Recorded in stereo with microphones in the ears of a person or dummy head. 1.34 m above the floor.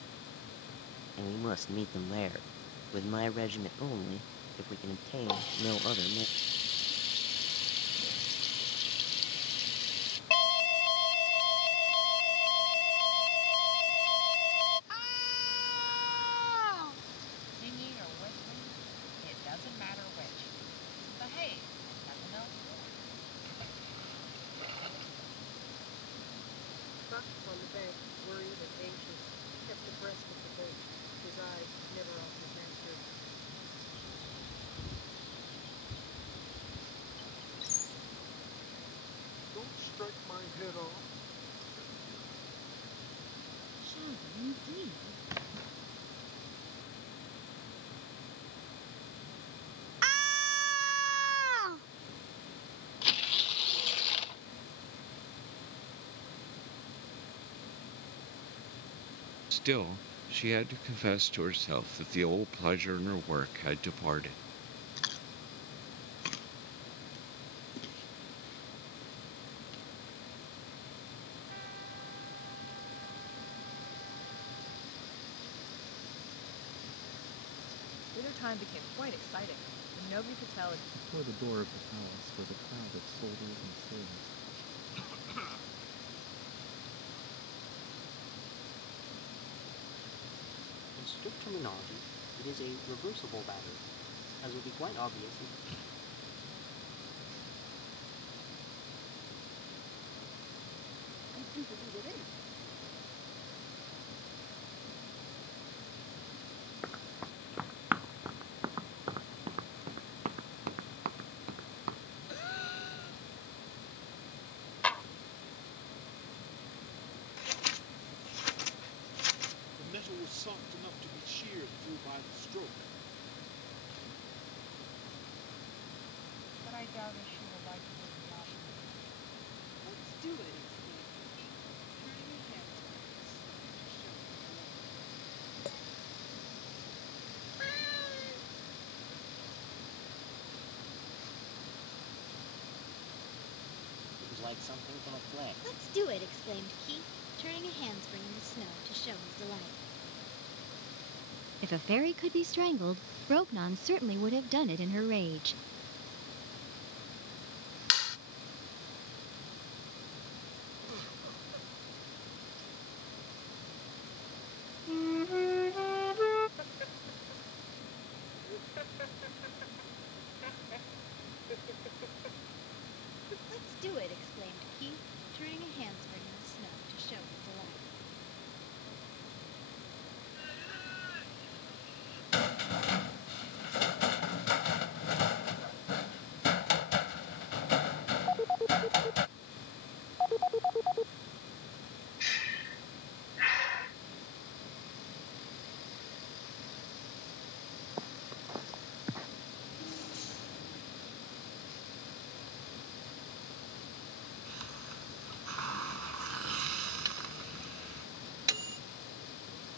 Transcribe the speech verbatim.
and we must meet them there, with my regiment only, if we can obtain no other men. Singing or whistling, it doesn't matter which. Behave, nothing else more. Buck on the bank, worried and anxious, kept abreast of the boat, his eyes never off his master. Don't strike my head off, said the hero. Shall we indeed? Still, she had to confess to herself that the old pleasure in her work had departed. Dinner time became quite exciting, and nobody could tell it. Before the door of the palace was a crowd of soldiers and sailors. In strict terminology, it is a reversible battery, as will be quite obvious if I do believe it is. The metal was soft enough to be sheared through by the stroke. But I doubt if she will like it when we operate. Let's do it, exclaimed the king, turning a handspring and starting to show them the way. It was like something from a play. Let's do it, exclaimed Keith, turning a handspring in the snow to show his delight. If a fairy could be strangled, Brognon certainly would have done it in her rage. Let's do it, exclaimed Keith, turning a handspring in the snow to show his delight.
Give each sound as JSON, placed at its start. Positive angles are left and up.
{"t": 1.2, "sound": "a man speaking", "side_deg": 35}
{"t": 5.3, "sound": "a running tap", "side_deg": 30}
{"t": 10.3, "sound": "an alarm", "side_deg": 55}
{"t": 14.9, "sound": "a scream", "side_deg": 70}
{"t": 17.6, "sound": "a woman speaking", "side_deg": 50}
{"t": 23.4, "sound": "a splash", "side_deg": -30}
{"t": 27.1, "sound": "a woman speaking", "side_deg": 65}
{"t": 33.9, "sound": "a bird", "side_deg": 35}
{"t": 39.5, "sound": "a man speaking", "side_deg": 15}
{"t": 43.8, "sound": "a woman speaking", "side_deg": -40}
{"t": 45.3, "sound": "a splash", "side_deg": -15}
{"t": 50.0, "sound": "a scream", "side_deg": -70}
{"t": 53.0, "sound": "tearing paper", "side_deg": 35}
{"t": 59.5, "sound": "a man speaking", "side_deg": -50}
{"t": 65.0, "sound": "chewing", "side_deg": 50}
{"t": 71.5, "sound": "a trumpet", "side_deg": -60}
{"t": 78.2, "sound": "a woman speaking", "side_deg": 80}
{"t": 80.9, "sound": "a man speaking", "side_deg": -85}
{"t": 84.9, "sound": "a cough", "side_deg": 0}
{"t": 91.0, "sound": "a man speaking", "side_deg": 25}
{"t": 95.7, "sound": "tearing paper", "side_deg": 0}
{"t": 101.3, "sound": "a man speaking", "side_deg": -10}
{"t": 106.8, "sound": "running footsteps", "side_deg": 5}
{"t": 112.3, "sound": "a gasp", "side_deg": 75}
{"t": 114.8, "sound": "a clap", "side_deg": 5}
{"t": 117.4, "sound": "scissors", "side_deg": 65}
{"t": 119.8, "sound": "a man speaking", "side_deg": -45}
{"t": 126.7, "sound": "a woman speaking", "side_deg": 10}
{"t": 129.8, "sound": "a woman speaking", "side_deg": 50}
{"t": 135.7, "sound": "a clink", "side_deg": 45}
{"t": 137.5, "sound": "a cat meowing", "side_deg": 70}
{"t": 144.2, "sound": "a man speaking", "side_deg": -30}
{"t": 145.6, "sound": "a woman speaking", "side_deg": 35}
{"t": 151.6, "sound": "a woman speaking", "side_deg": -65}
{"t": 157.9, "sound": "a clap", "side_deg": 75}
{"t": 160.8, "sound": "a giggle", "side_deg": -75}
{"t": 164.9, "sound": "a flute", "side_deg": 5}
{"t": 166.6, "sound": "laughter", "side_deg": 40}
{"t": 173.5, "sound": "a woman speaking", "side_deg": 40}
{"t": 180.3, "sound": "singing", "side_deg": 70}
{"t": 182.3, "sound": "a rattle", "side_deg": 65}
{"t": 188.3, "sound": "a phone ringing", "side_deg": 10}
{"t": 192.2, "sound": "breathing", "side_deg": 55}
{"t": 198.0, "sound": "footsteps", "side_deg": -30}
{"t": 199.8, "sound": "keys jangling", "side_deg": 50}
{"t": 204.4, "sound": "a hiss", "side_deg": -85}
{"t": 207.1, "sound": "a microwave", "side_deg": -25}